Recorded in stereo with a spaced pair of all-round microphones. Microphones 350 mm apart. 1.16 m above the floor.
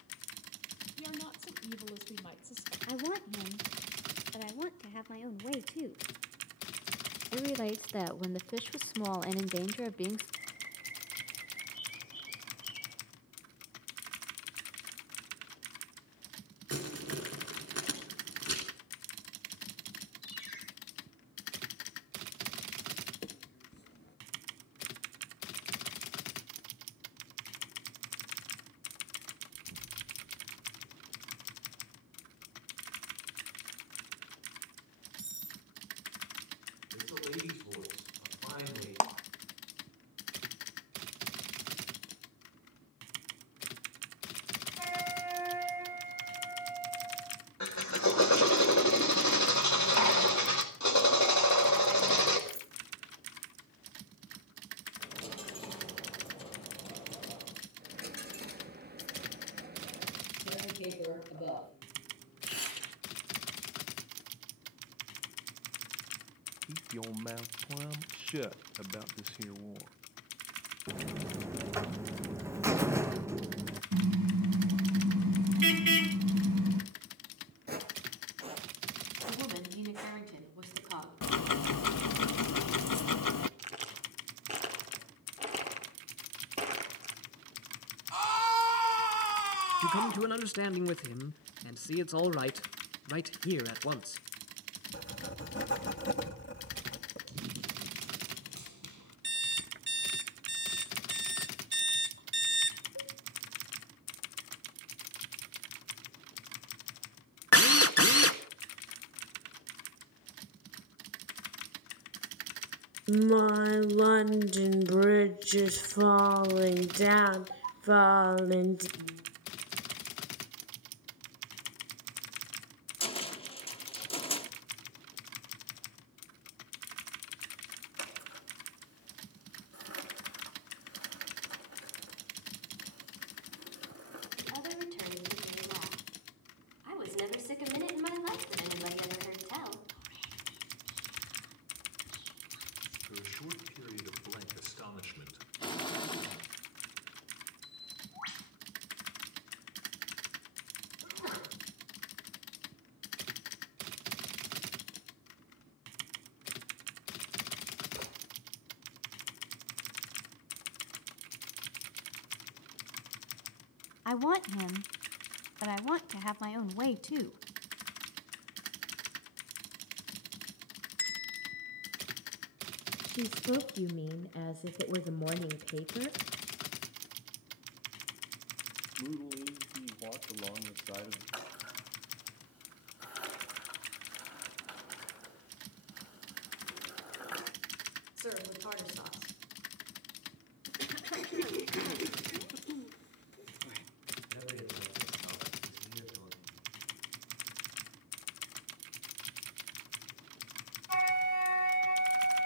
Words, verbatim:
You're not so evil as we might suspect. I want him, but I want to have my own way, too. It relates that when the fish was small and in danger of being... Above. Keep your mouth plumb shut about this here war. The woman, Nina Carrington, was the cop. You come to an understanding with him and see it's all right, right here at once. My London Bridge is falling down, falling down. I want him, but I want to have my own way, too. She spoke, you mean, as if it was a morning paper? Brutally, he walked along the side of the... Serve with tartar sauce.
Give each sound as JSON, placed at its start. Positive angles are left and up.
{"t": 1.0, "sound": "a woman speaking", "side_deg": 15, "distance_m": 2.0}
{"t": 2.9, "sound": "a woman speaking", "side_deg": 25, "distance_m": 0.6}
{"t": 7.3, "sound": "a woman speaking", "side_deg": 5, "distance_m": 0.7}
{"t": 10.4, "sound": "a bird", "side_deg": 25, "distance_m": 3.5}
{"t": 16.7, "sound": "crumpling", "side_deg": -45, "distance_m": 3.0}
{"t": 20.2, "sound": "a ringtone", "side_deg": -80, "distance_m": 7.5}
{"t": 23.2, "sound": "a finger snap", "side_deg": 30, "distance_m": 0.8}
{"t": 29.5, "sound": "an explosion", "side_deg": -60, "distance_m": 1.2}
{"t": 35.2, "sound": "cutlery clinking", "side_deg": -35, "distance_m": 0.6}
{"t": 36.9, "sound": "a man speaking", "side_deg": -60, "distance_m": 5.5}
{"t": 39.0, "sound": "a clap", "side_deg": 20, "distance_m": 0.7}
{"t": 44.8, "sound": "a flute", "side_deg": -5, "distance_m": 3.0}
{"t": 47.6, "sound": "a drill", "side_deg": 50, "distance_m": 2.0}
{"t": 52.5, "sound": "keys jangling", "side_deg": 65, "distance_m": 3.0}
{"t": 55.0, "sound": "a dropped coin", "side_deg": 15, "distance_m": 4.5}
{"t": 57.8, "sound": "a dropped coin", "side_deg": -30, "distance_m": 0.8}
{"t": 60.5, "sound": "tearing paper", "side_deg": 40, "distance_m": 9.5}
{"t": 66.7, "sound": "a man speaking", "side_deg": -5, "distance_m": 0.7}
{"t": 70.9, "sound": "a buzzer", "side_deg": -10, "distance_m": 0.7}
{"t": 73.9, "sound": "a car horn", "side_deg": -70, "distance_m": 3.0}
{"t": 77.7, "sound": "footsteps", "side_deg": -30, "distance_m": 2.5}
{"t": 79.3, "sound": "a woman speaking", "side_deg": -75, "distance_m": 3.0}
{"t": 81.2, "sound": "ticking", "side_deg": 65, "distance_m": 0.5}
{"t": 83.6, "sound": "a crack", "side_deg": -20, "distance_m": 3.0}
{"t": 88.1, "sound": "a scream", "side_deg": -85, "distance_m": 4.0}
{"t": 89.8, "sound": "a man speaking", "side_deg": 40, "distance_m": 0.6}
{"t": 94.9, "sound": "writing", "side_deg": 30, "distance_m": 2.5}
{"t": 97.3, "sound": "running footsteps", "side_deg": -40, "distance_m": 1.6}
{"t": 99.2, "sound": "an alarm clock", "side_deg": -30, "distance_m": 0.9}
{"t": 103.0, "sound": "a cowbell", "side_deg": -55, "distance_m": 1.3}
{"t": 107.5, "sound": "a drill", "side_deg": 40, "distance_m": 0.8}
{"t": 113.1, "sound": "singing", "side_deg": -35, "distance_m": 0.6}
{"t": 119.0, "sound": "a piano", "side_deg": -80, "distance_m": 6.5}
{"t": 123.0, "sound": "a cupboard door", "side_deg": 15, "distance_m": 0.9}
{"t": 128.0, "sound": "scissors", "side_deg": -40, "distance_m": 2.5}
{"t": 134.4, "sound": "a woman speaking", "side_deg": -80, "distance_m": 3.5}
{"t": 139.9, "sound": "whispering", "side_deg": 80, "distance_m": 2.5}
{"t": 143.1, "sound": "a man speaking", "side_deg": 50, "distance_m": 3.5}
{"t": 145.6, "sound": "an explosion", "side_deg": 15, "distance_m": 1.3}
{"t": 147.6, "sound": "a bird", "side_deg": 75, "distance_m": 1.5}
{"t": 151.0, "sound": "a sneeze", "side_deg": -85, "distance_m": 2.5}
{"t": 157.9, "sound": "a gunshot", "side_deg": -30, "distance_m": 2.5}
{"t": 164.1, "sound": "a woman speaking", "side_deg": 75, "distance_m": 0.7}
{"t": 171.0, "sound": "a bell", "side_deg": 5, "distance_m": 3.5}
{"t": 173.1, "sound": "a woman speaking", "side_deg": 35, "distance_m": 0.9}
{"t": 179.0, "sound": "a man speaking", "side_deg": 15, "distance_m": 1.5}
{"t": 181.3, "sound": "scissors", "side_deg": -5, "distance_m": 7.0}
{"t": 188.2, "sound": "a woman speaking", "side_deg": -50, "distance_m": 4.0}
{"t": 190.7, "sound": "throat clearing", "side_deg": 30, "distance_m": 1.3}
{"t": 194.3, "sound": "a man speaking", "side_deg": 50, "distance_m": 5.5}
{"t": 200.9, "sound": "a flute", "side_deg": 55, "distance_m": 1.4}